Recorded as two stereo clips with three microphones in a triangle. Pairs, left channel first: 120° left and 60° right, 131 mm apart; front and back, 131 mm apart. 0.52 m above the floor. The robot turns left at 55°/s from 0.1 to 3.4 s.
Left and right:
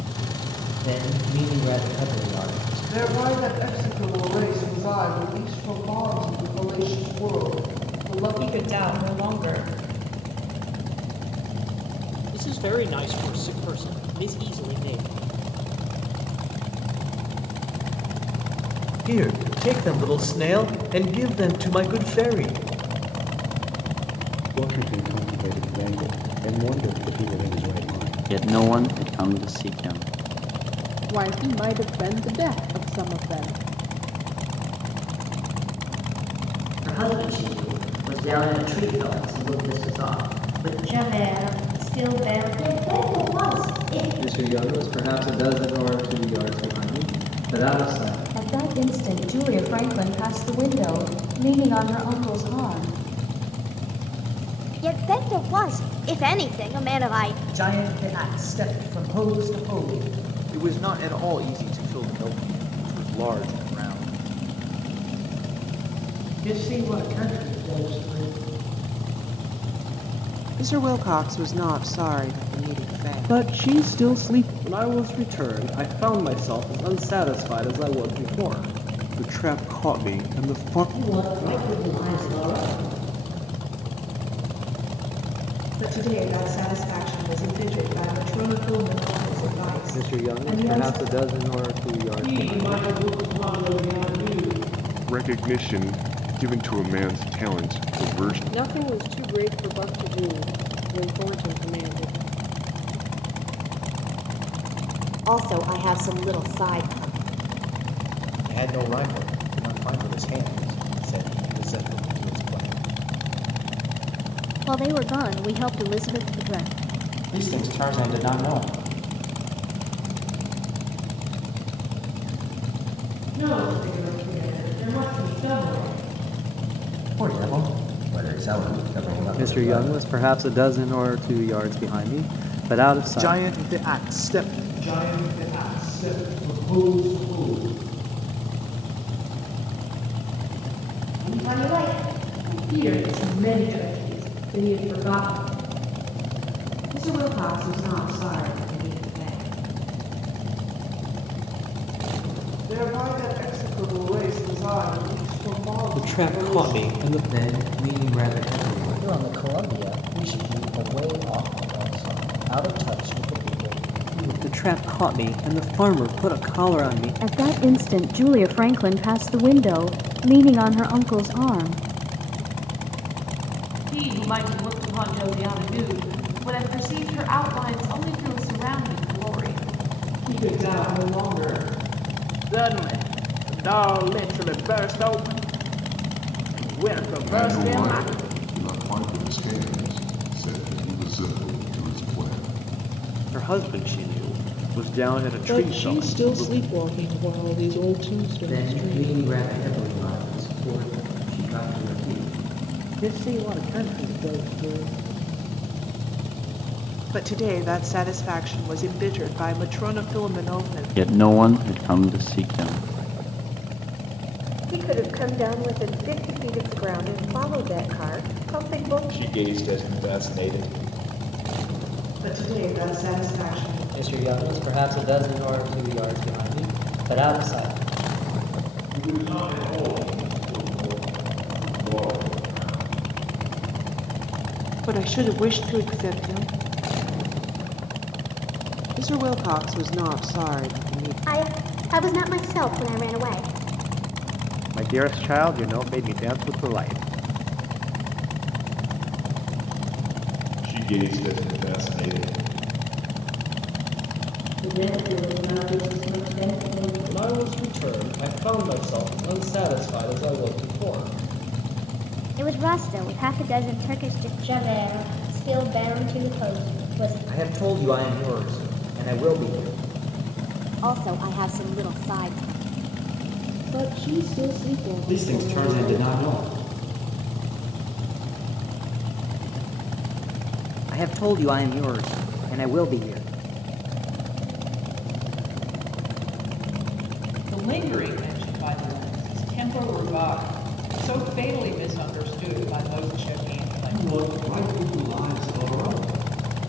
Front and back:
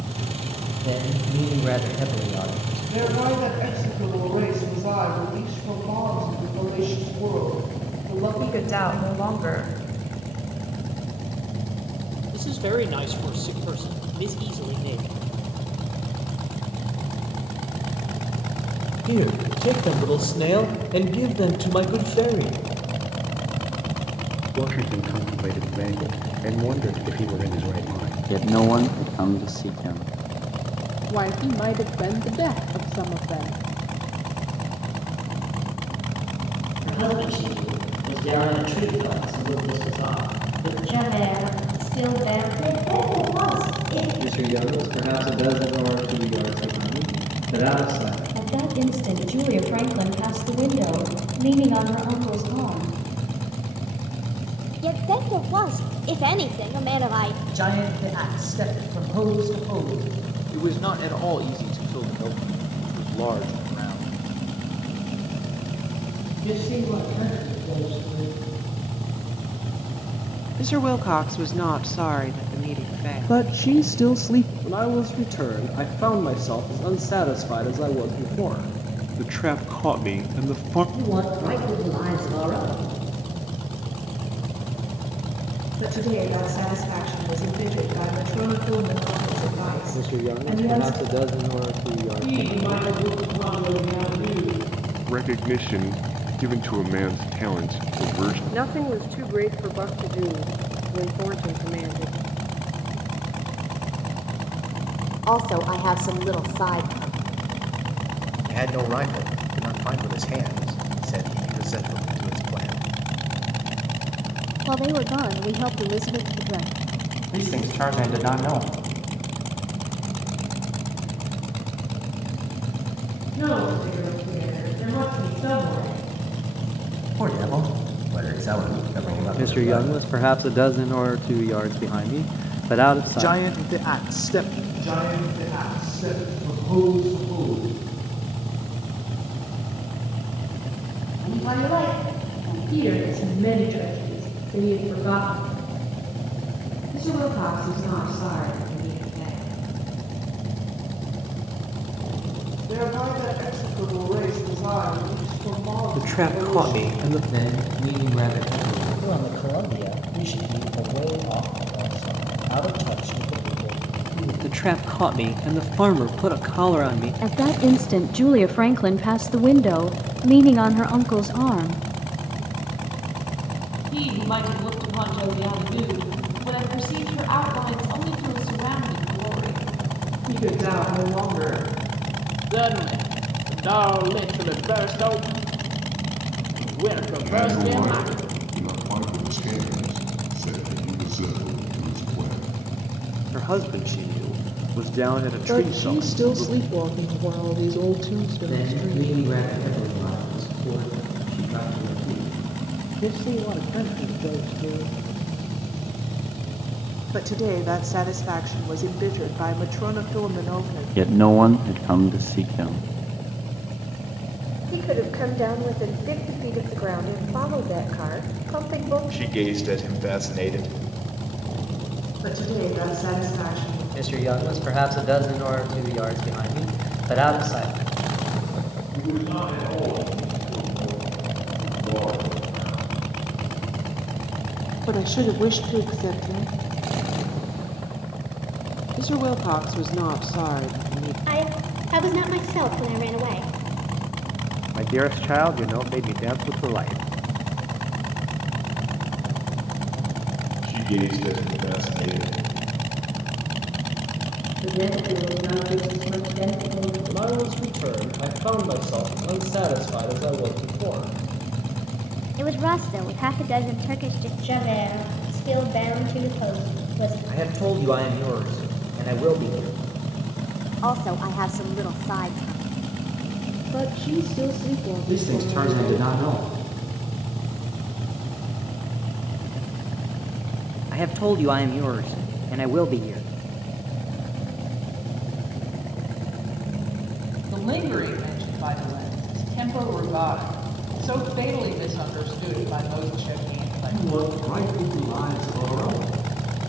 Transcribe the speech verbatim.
Then, leaning rather heavily on it, "They are going that Mexico will race as I released from bonds of the fallacious world. The lucky could doubt no longer." This is very nice for a sick person. It is easily made. "Here, take them, little snail, and give them to my good fairy." Washington contemplated the banquet and wondered if he were in his right mind. Yet no one had come to seek him. Why, he might have been the death of some of them. Her husband, she knew, was down in a tree felt some little distance off. But Javert still there. There it was. Monsieur Young was perhaps a dozen or two yards behind me, but out of sight. At that instant, Julia Franklin passed the window, leaning on her uncle's arm. Yet Bender was, if anything, a man of I. Giant the axe stepped from hose to hose. It was not at all easy to fill the opening, which was large and round. Just see what country it goes through. Mister Wilcox was not sorry that the meeting failed. But she's still sleeping. When I was returned, I found myself as unsatisfied as I was before. The trap caught me, and the farm. You want right good lives of our own. But today that satisfaction was embittered by Matrona Philmonopoulos' advice. Mister Young was perhaps a dozen or two yards behind. Recognition given to a man's talents or virtue. Nothing was too great for Buck to do when Thornton commanded. Also, I have some little side company. He had no rifle, could not find with his hands, said he resentfully to his plan. While they were gone, we helped Elizabeth to dress. These things Tarzan did not know. No, there must be some way. Poor devil. Whether it's Ellen, covering him up. Mister Young was perhaps a dozen or two yards behind me, but out of sight. Giant with the axe stepped. Giant with the axe stepped from hose to hose. Anybody like? And here is many tragedies that he had forgotten. Mister Wilcox was not sorry that the meeting failed. They are going that execrable race as I released from bonds. The trap caught me, and the then, leaning rather heavily on. Here on the Columbia, we should be away off the far side, out of touch with the people. The trap caught me, and the farmer put a collar on me. At that instant, Julia Franklin passed the window, leaning on her uncle's arm. He who might have looked upon Josiana nude would have perceived her outlines only through a surrounding glory. He could doubt no longer. Suddenly, the door literally burst open, and Whitaker burst in like it. Could not fight with his hands, said he resentfully to his plan. Her husband, she knew, was down at a tree. But she's still sleepwalking while these old tombstones then, stream. Leaning rather heavily on his support, she got to her feet. Just see what a country it goes through. But today that satisfaction was embittered by Matrona Philimonovna. Yet no one had come to seek him. He could have come down within fifty feet of the ground and followed that car, pumping both. She gazed at him fascinated. But today that satisfaction... Mister Young was perhaps a dozen or two yards behind me, but out of sight. It was not at all easy to fill the opening, which was large and round. But I should have wished to accept him. Mister Wilcox was not sorry that the meeting... I... I was not myself when I ran away. My dearest child, your note made me dance with delight. She gazed at him fascinated. The Netherfields now just as much empty. When I was returned, I found myself as unsatisfied as I was before. It was Rasta with half a dozen Turkish... Javert, still bound to the post, was... I have told you I am yours, and I will be here. Also, I have some little side company. But she's still sleepwalking. These things Tarzan did not know. I have told you I am yours, and I will be here. The lingering mentioned by Valens is tempo rubato, so fatally misunderstood by most Chopin players. We want bright little lives of our own.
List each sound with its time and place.
0.8 s a man speaking: 140° left, 2.5 m; by 3.9 s straight ahead, 2.5 m
2.9 s a woman speaking: 170° right, 3.5 m; by 8.3 s 165° left, 3.5 m
8.4 s a woman speaking: 70° right, 3 m
12.3 s a man speaking: 155° left, 1.6 m
19.1 s a man speaking: 40° left, 2 m
24.6 s a man speaking: 100° left, 1.9 m
28.3 s a man speaking: 25° left, 0.9 m
31.1 s a woman speaking: 25° right, 0.9 m
36.9 s a man speaking: 10° left, 7.5 m
40.8 s a woman speaking: 40° right, 4.5 m
42.6 s a woman speaking: 45° left, 8 m
44.2 s a man speaking: 175° left, 5.5 m
48.4 s a woman speaking: 175° right, 3.5 m
54.8 s a woman speaking: 155° right, 1.1 m
57.4 s a man speaking: 125° right, 2.5 m
60.5 s a man speaking: 20° right, 1.4 m
66.4 s a man speaking: 35° left, 6 m
70.6 s a woman speaking: 70° right, 0.7 m
73.3 s a woman speaking: 20° right, 0.7 m
74.6 s a man speaking: 10° right, 1.2 m
79.2 s a man speaking: 105° left, 0.9 m
81.0 s a man speaking: 100° left, 9.5 m
85.8 s a woman speaking: 145° left, 7 m
89.9 s a man speaking: 165° right, 1.1 m
92.2 s a woman speaking: 35° right, 7.5 m
95.1 s a man speaking: 125° right, 0.7 m
98.5 s a woman speaking: 110° left, 1.1 m
105.3 s a woman speaking: 45° right, 1.4 m
108.5 s a man speaking: 95° left, 2 m
114.7 s a woman speaking: 160° right, 0.7 m
117.3 s a man speaking: 75° left, 3.5 m
123.4 s a woman speaking: 55° right, 8 m
127.2 s a man speaking: 115° right, 2.5 m
129.3 s a man speaking: 50° right, 0.6 m
133.1 s a man speaking: 25° right, 0.8 m
134.7 s a man speaking: 125° left, 4 m
141.2 s a woman speaking: 45° right, 4 m
142.7 s a woman speaking: 55° left, 9 m
146.9 s a woman speaking: 50° left, 4.5 m
152.7 s a woman speaking: 120° right, 9.5 m
155.9 s a man speaking: 115° left, 1.9 m
157.3 s a man speaking: 55° left, 3.5 m
159.0 s a man speaking: 20° right, 2.0 m
164.4 s a man speaking: 105° left, 0.9 m
167.2 s a woman speaking: 70° right, 0.7 m
173.9 s a woman speaking: 50° left, 3.5 m
180.3 s a woman speaking: 110° left, 6.5 m
182.5 s a woman speaking: 170° left, 1.3 m
187.2 s a man speaking: 165° left, 4 m
193.3 s a man speaking: 165° left, 1.2 m
195.5 s a woman speaking: 125° left, 1.4 m
198.5 s a man speaking: 55° left, 6.5 m
203.0 s a man speaking: 10° right, 1.3 m
207.1 s a woman speaking: 145° right, 1.1 m
211.0 s a man speaking: 175° left, 0.6 m
214.7 s a woman speaking: 120° right, 2 m
219.1 s a man speaking: 90° left, 2 m
222.2 s a woman speaking: 55° right, 7 m
223.9 s a man speaking: 85° right, 3 m
228.9 s a man speaking: 30° right, 9 m
234.9 s a woman speaking: 45° left, 1.6 m
239.0 s a woman speaking: 20° right, 0.8 m
241.3 s a woman speaking: 175° right, 1.8 m
244.8 s a man speaking: 125° right, 0.7 m
250.6 s a man speaking: 135° left, 6 m
254.6 s a woman speaking: 105° left, 8 m
257.1 s a man speaking: 140° left, 1.8 m
262.4 s a woman speaking: 115° right, 0.8 m
264.4 s a woman speaking: 20° right, 3 m
267.3 s a man speaking: 120° right, 2.0 m
270.8 s a woman speaking: 55° right, 0.9 m
273.7 s a woman speaking: 80° right, 1.9 m
275.1 s a man speaking: 125° left, 5 m
280.9 s a man speaking: 135° left, 0.8 m
287.5 s a woman speaking: 125° left, 3.5 m
293.9 s a man speaking: 70° right, 6.5 m